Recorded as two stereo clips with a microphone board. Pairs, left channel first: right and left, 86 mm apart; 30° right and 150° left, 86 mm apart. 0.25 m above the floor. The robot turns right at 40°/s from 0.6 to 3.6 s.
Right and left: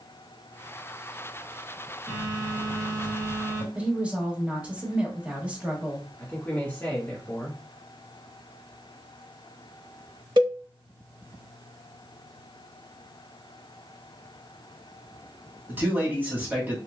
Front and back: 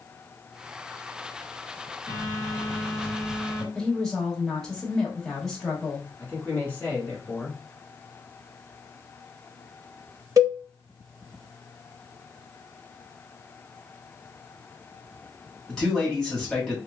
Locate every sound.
2.1 s a phone buzzing: 5° left, 2 m; by 3.6 s 70° left, 2 m
3.8 s a woman speaking: 45° left, 1.0 m
6.2 s a man speaking: 70° right, 1.6 m
10.4 s a cowbell: 105° left, 1.5 m
15.7 s a man speaking: 45° left, 1.6 m